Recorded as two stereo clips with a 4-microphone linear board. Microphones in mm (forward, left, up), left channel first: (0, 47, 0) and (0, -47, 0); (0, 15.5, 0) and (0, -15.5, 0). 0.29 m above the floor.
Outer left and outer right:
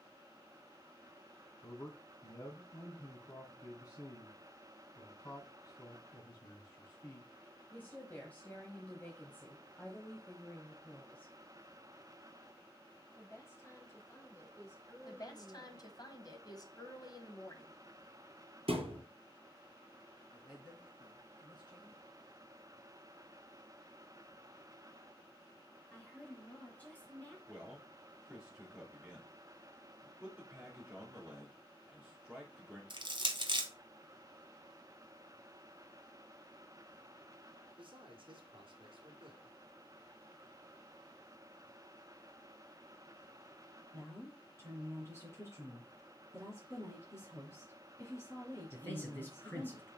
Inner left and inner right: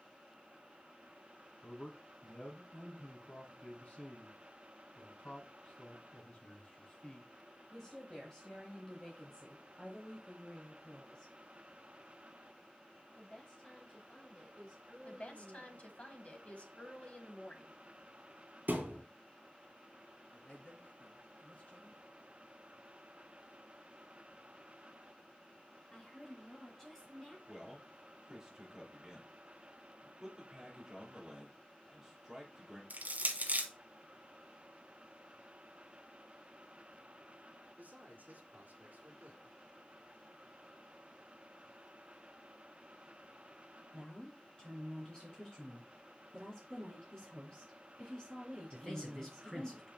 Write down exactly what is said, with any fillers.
Over, Deb, and Pencroft did the same, while Tot slept at his master's feet. He stood there, staring into vacancy, idly fingering the pills. The best time to find it is early. The best time to find it is early in the morning. I heard a law just now. Well, Chris took up again. Put the package on the lead and strike the ground. Besides, his prospects were good. Now, turning round to Sir Tristram, but asked the knight his host if he saw late the face of this prince of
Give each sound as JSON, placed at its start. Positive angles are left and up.
{"t": 1.6, "sound": "a man speaking", "side_deg": 40, "distance_m": 3.5}
{"t": 7.7, "sound": "a woman speaking", "side_deg": 15, "distance_m": 1.6}
{"t": 13.2, "sound": "a woman speaking", "side_deg": 30, "distance_m": 4.5}
{"t": 15.1, "sound": "a woman speaking", "side_deg": 45, "distance_m": 1.4}
{"t": 18.7, "sound": "a thud", "side_deg": -85, "distance_m": 2.5}
{"t": 20.3, "sound": "a man speaking", "side_deg": 50, "distance_m": 3.0}
{"t": 25.9, "sound": "a woman speaking", "side_deg": 15, "distance_m": 4.0}
{"t": 27.5, "sound": "a man speaking", "side_deg": 0, "distance_m": 3.5}
{"t": 32.9, "sound": "crushing", "side_deg": -60, "distance_m": 1.2}
{"t": 37.8, "sound": "a man speaking", "side_deg": -60, "distance_m": 2.0}
{"t": 43.9, "sound": "a woman speaking", "side_deg": 25, "distance_m": 3.5}
{"t": 48.7, "sound": "a man speaking", "side_deg": 20, "distance_m": 4.0}